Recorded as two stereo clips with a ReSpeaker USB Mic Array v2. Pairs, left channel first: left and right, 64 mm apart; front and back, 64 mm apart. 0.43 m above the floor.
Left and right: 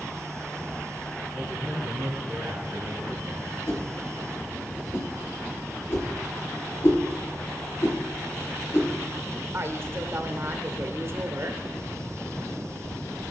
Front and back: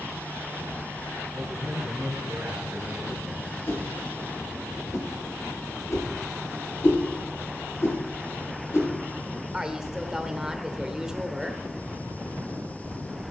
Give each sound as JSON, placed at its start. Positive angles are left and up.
{"t": 1.3, "sound": "a man speaking", "azimuth_deg": -130, "distance_m": 4.0}
{"t": 3.7, "sound": "a whoosh", "azimuth_deg": 40, "distance_m": 3.5}
{"t": 9.5, "sound": "a woman speaking", "azimuth_deg": -105, "distance_m": 1.0}